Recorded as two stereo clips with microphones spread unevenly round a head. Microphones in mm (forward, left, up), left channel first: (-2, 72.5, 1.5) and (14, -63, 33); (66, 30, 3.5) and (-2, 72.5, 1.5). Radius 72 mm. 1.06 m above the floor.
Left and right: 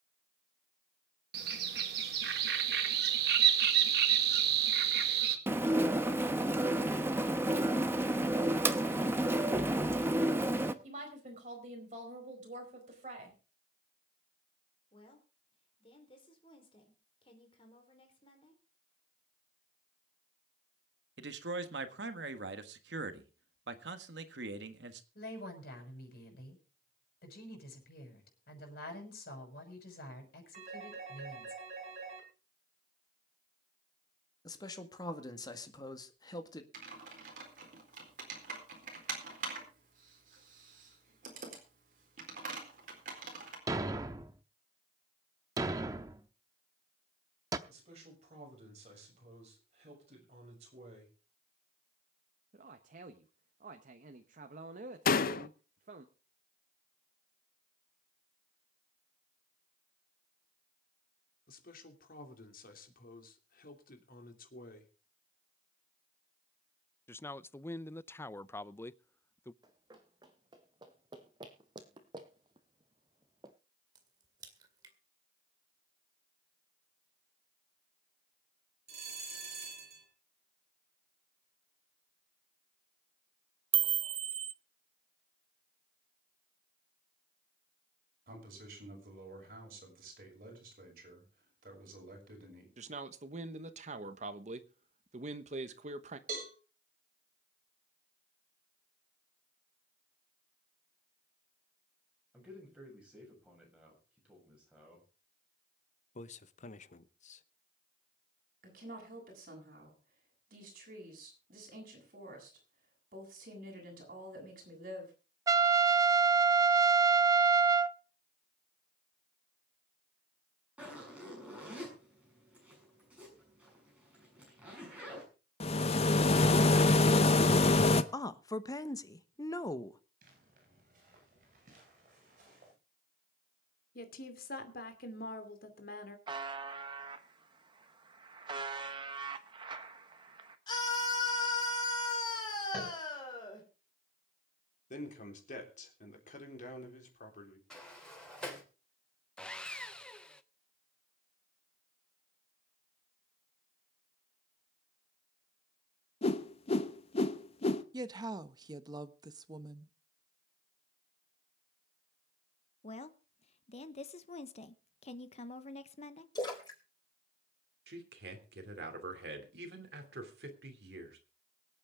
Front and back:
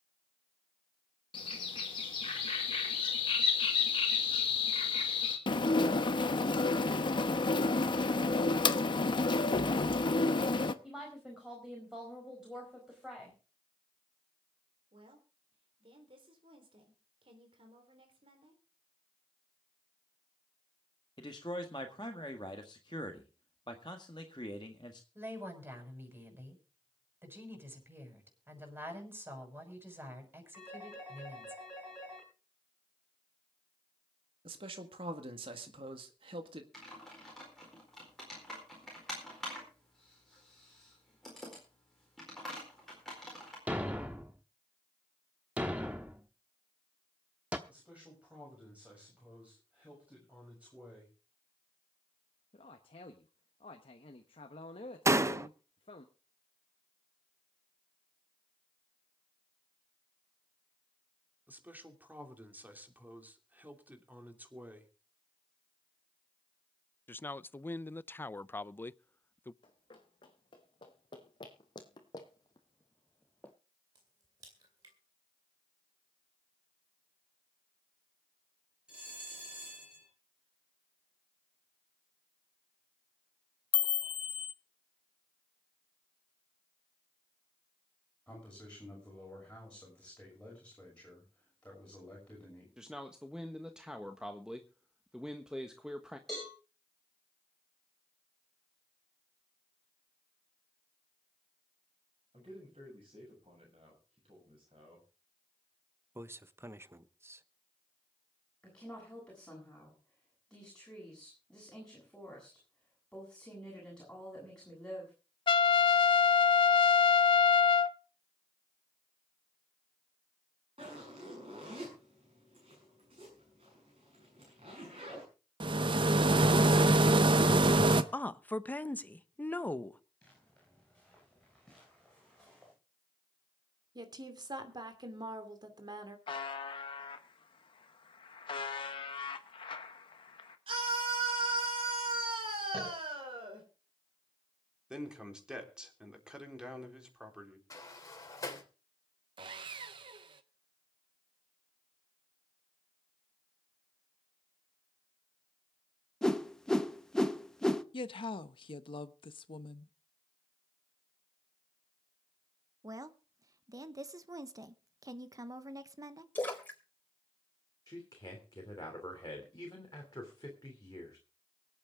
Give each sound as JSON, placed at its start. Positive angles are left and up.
{"t": 1.3, "sound": "a bird", "azimuth_deg": -75, "distance_m": 2.0}
{"t": 5.5, "sound": "dishes clattering", "azimuth_deg": -10, "distance_m": 1.0}
{"t": 10.8, "sound": "a woman speaking", "azimuth_deg": -125, "distance_m": 5.0}
{"t": 14.9, "sound": "a woman speaking", "azimuth_deg": 150, "distance_m": 4.0}
{"t": 21.2, "sound": "a man speaking", "azimuth_deg": -95, "distance_m": 1.6}
{"t": 25.1, "sound": "a woman speaking", "azimuth_deg": 85, "distance_m": 6.0}
{"t": 30.5, "sound": "a phone ringing", "azimuth_deg": -130, "distance_m": 6.5}
{"t": 34.5, "sound": "a man speaking", "azimuth_deg": 155, "distance_m": 1.7}
{"t": 36.7, "sound": "typing on a keyboard", "azimuth_deg": -120, "distance_m": 4.0}
{"t": 43.7, "sound": "a thud", "azimuth_deg": -135, "distance_m": 0.8}
{"t": 47.7, "sound": "a man speaking", "azimuth_deg": -130, "distance_m": 6.5}
{"t": 52.5, "sound": "a man speaking", "azimuth_deg": -50, "distance_m": 1.2}
{"t": 55.0, "sound": "a door slam", "azimuth_deg": 95, "distance_m": 0.7}
{"t": 61.5, "sound": "a man speaking", "azimuth_deg": 80, "distance_m": 2.5}
{"t": 67.1, "sound": "a man speaking", "azimuth_deg": 30, "distance_m": 0.6}
{"t": 69.6, "sound": "running footsteps", "azimuth_deg": -25, "distance_m": 3.0}
{"t": 74.0, "sound": "a crack", "azimuth_deg": -145, "distance_m": 2.0}
{"t": 78.9, "sound": "a bell", "azimuth_deg": -125, "distance_m": 6.5}
{"t": 83.7, "sound": "a chime", "azimuth_deg": -30, "distance_m": 0.6}
{"t": 88.3, "sound": "a man speaking", "azimuth_deg": -115, "distance_m": 6.5}
{"t": 92.8, "sound": "a man speaking", "azimuth_deg": -130, "distance_m": 1.2}
{"t": 96.3, "sound": "a cowbell", "azimuth_deg": -120, "distance_m": 6.5}
{"t": 102.3, "sound": "a man speaking", "azimuth_deg": -165, "distance_m": 7.5}
{"t": 106.2, "sound": "a man speaking", "azimuth_deg": 90, "distance_m": 1.0}
{"t": 108.6, "sound": "a woman speaking", "azimuth_deg": -115, "distance_m": 7.5}
{"t": 115.5, "sound": "a trumpet", "azimuth_deg": -25, "distance_m": 0.7}
{"t": 120.8, "sound": "a zipper", "azimuth_deg": -165, "distance_m": 6.5}
{"t": 125.6, "sound": "a rattle", "azimuth_deg": 135, "distance_m": 0.8}
{"t": 128.1, "sound": "a woman speaking", "azimuth_deg": 35, "distance_m": 1.0}
{"t": 130.2, "sound": "footsteps", "azimuth_deg": -115, "distance_m": 9.5}
{"t": 133.9, "sound": "a woman speaking", "azimuth_deg": 115, "distance_m": 2.5}
{"t": 136.3, "sound": "a buzzer", "azimuth_deg": -25, "distance_m": 1.2}
{"t": 140.7, "sound": "a scream", "azimuth_deg": 155, "distance_m": 5.0}
{"t": 142.7, "sound": "tapping", "azimuth_deg": -165, "distance_m": 8.0}
{"t": 144.9, "sound": "a man speaking", "azimuth_deg": 70, "distance_m": 4.0}
{"t": 147.7, "sound": "a sliding door", "azimuth_deg": 10, "distance_m": 3.5}
{"t": 149.4, "sound": "sawing", "azimuth_deg": 175, "distance_m": 0.6}
{"t": 156.2, "sound": "a whoosh", "azimuth_deg": 50, "distance_m": 0.9}
{"t": 157.9, "sound": "a woman speaking", "azimuth_deg": -20, "distance_m": 0.9}
{"t": 162.8, "sound": "a woman speaking", "azimuth_deg": 115, "distance_m": 1.1}
{"t": 166.3, "sound": "a splash", "azimuth_deg": 35, "distance_m": 4.5}
{"t": 167.9, "sound": "a man speaking", "azimuth_deg": -100, "distance_m": 2.5}